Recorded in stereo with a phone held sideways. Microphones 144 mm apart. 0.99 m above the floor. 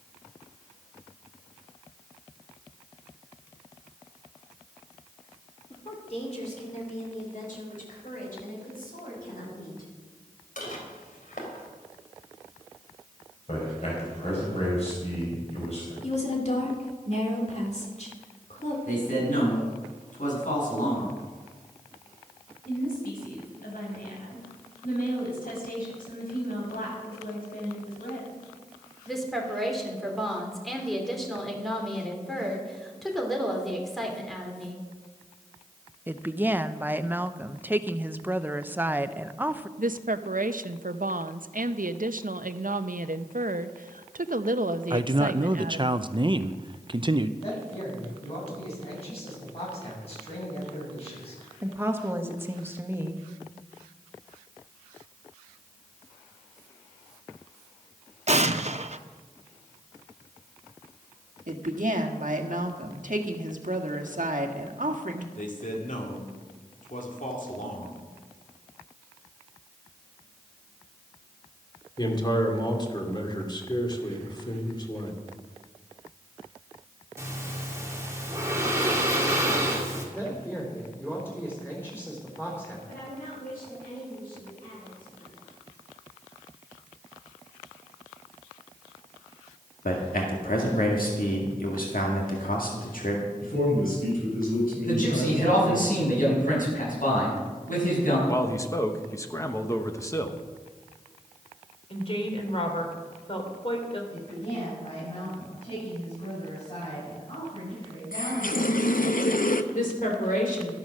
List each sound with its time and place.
5.7 s a woman speaking: 40° left (ahead or behind), 2.5 m; by 9.9 s 80° left, 6.5 m
10.6 s dishes clattering: 65° left (ahead or behind), 3 m
13.5 s a man speaking: 50° left (ahead or behind), 4.5 m
16.0 s a woman speaking: 50° left (ahead or behind), 3.5 m
18.9 s a man speaking: 65° left (ahead or behind), 7.5 m
22.7 s a woman speaking: 80° left, 5 m
29.1 s a woman speaking: centre (ahead or behind), 3 m
36.1 s a woman speaking: 15° right (ahead or behind), 0.6 m
39.8 s a woman speaking: 70° right (ahead or behind), 0.7 m
44.9 s a man speaking: 35° right (ahead or behind), 0.5 m
47.4 s a man speaking: 45° left (ahead or behind), 7 m
51.6 s a woman speaking: 15° right (ahead or behind), 1.3 m
58.3 s an explosion: 50° right (ahead or behind), 0.6 m
61.5 s a woman speaking: 65° right (ahead or behind), 1.6 m
65.3 s a man speaking: 60° left (ahead or behind), 2.5 m
72.0 s a man speaking: 30° left (ahead or behind), 2 m
77.2 s breathing: 20° right (ahead or behind), 3 m
80.2 s a man speaking: 15° left (ahead or behind), 4 m
82.9 s a woman speaking: 75° left (ahead or behind), 7.5 m
89.8 s a man speaking: 80° left, 1.9 m
93.4 s a man speaking: 80° left, 6.5 m
94.9 s a man speaking: 70° left (ahead or behind), 7 m
98.3 s a man speaking: 20° left (ahead or behind), 1.2 m
101.9 s a woman speaking: 40° left (ahead or behind), 2.5 m
104.1 s a woman speaking: 40° left (ahead or behind), 8.5 m
108.1 s a running tap: 70° left (ahead or behind), 0.7 m
109.7 s a woman speaking: 65° left (ahead or behind), 3 m